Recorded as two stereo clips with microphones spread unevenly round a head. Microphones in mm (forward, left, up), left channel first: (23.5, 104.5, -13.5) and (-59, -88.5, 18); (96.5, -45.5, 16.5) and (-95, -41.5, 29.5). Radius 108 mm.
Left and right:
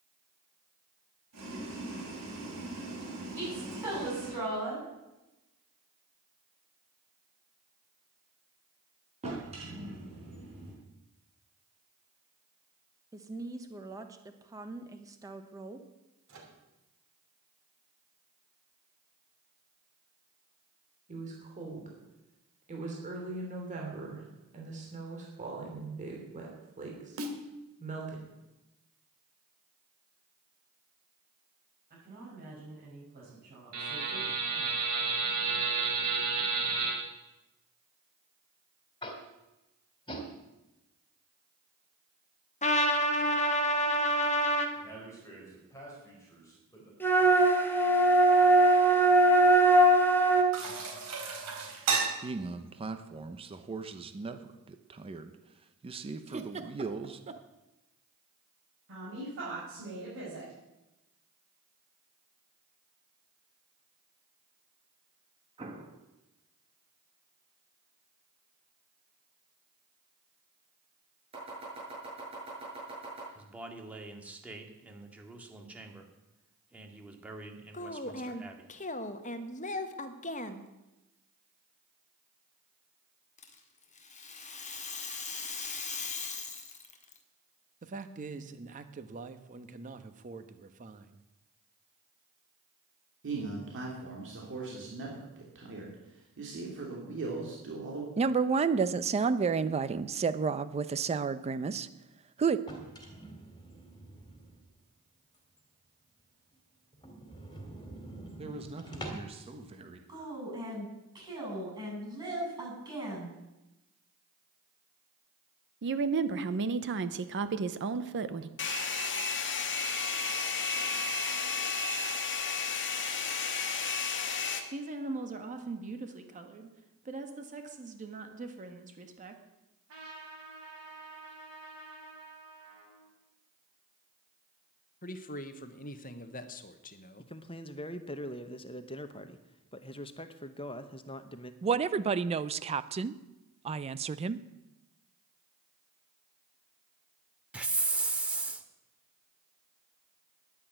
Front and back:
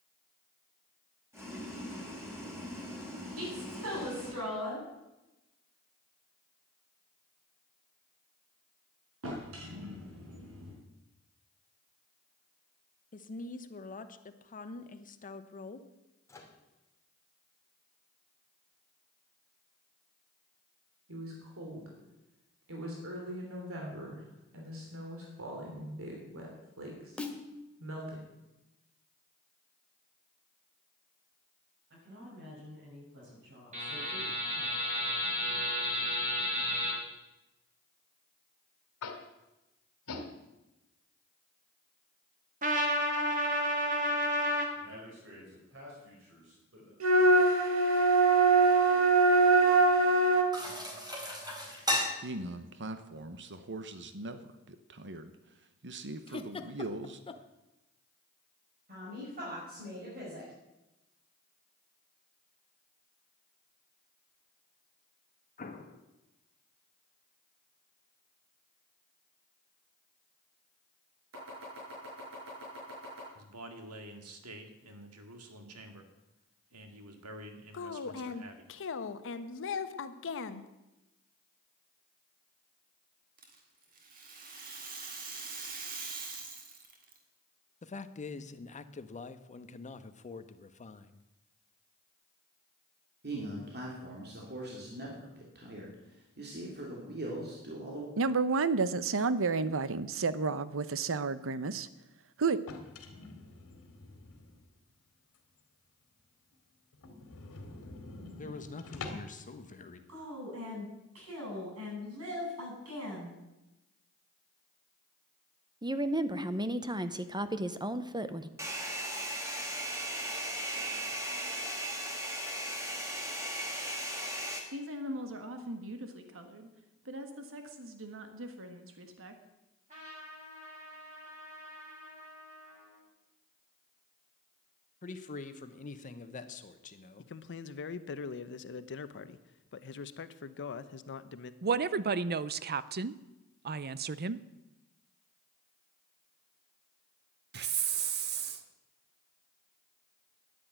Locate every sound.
1.3 s boiling: 105° right, 4.5 m
3.3 s a woman speaking: 175° left, 8.5 m
9.2 s a drawer: 170° right, 5.5 m
13.1 s a woman speaking: 35° right, 1.2 m
16.3 s a microwave: 75° right, 3 m
21.1 s a woman speaking: 170° right, 3 m
27.2 s a snare drum: 85° right, 2 m
31.9 s a woman speaking: 160° right, 7.5 m
33.7 s a buzzer: 130° right, 6.5 m
39.0 s tapping: 5° right, 2 m
42.6 s a trumpet: 125° left, 1.6 m
44.8 s a man speaking: 145° left, 4.5 m
47.0 s a flute: 150° left, 1.9 m
50.5 s dishes clattering: 110° right, 4 m
52.2 s a man speaking: straight behind, 1.0 m
56.3 s a giggle: 65° right, 1.0 m
58.9 s a woman speaking: 140° right, 6 m
65.6 s an explosion: 45° right, 1.6 m
71.3 s chopping: 175° right, 8 m
73.3 s a man speaking: 165° left, 2.0 m
77.7 s a woman speaking: 15° left, 1.1 m
83.4 s a rattle: 125° left, 1.8 m
87.8 s a man speaking: 55° right, 1.0 m
93.2 s a man speaking: 145° right, 3 m
98.2 s a woman speaking: 175° right, 0.8 m
102.7 s a drawer: 5° right, 2.5 m
108.4 s a man speaking: 45° right, 1.2 m
110.1 s a woman speaking: 175° left, 9.5 m
115.8 s a woman speaking: 115° right, 0.9 m
118.6 s a hair dryer: 100° left, 1.4 m
124.7 s a woman speaking: 170° right, 1.6 m
129.9 s a trumpet: 125° right, 8.5 m
135.0 s a man speaking: 35° left, 1.0 m
137.2 s a man speaking: 5° left, 0.8 m
141.6 s a woman speaking: 175° right, 0.6 m
147.5 s a hiss: 170° left, 0.9 m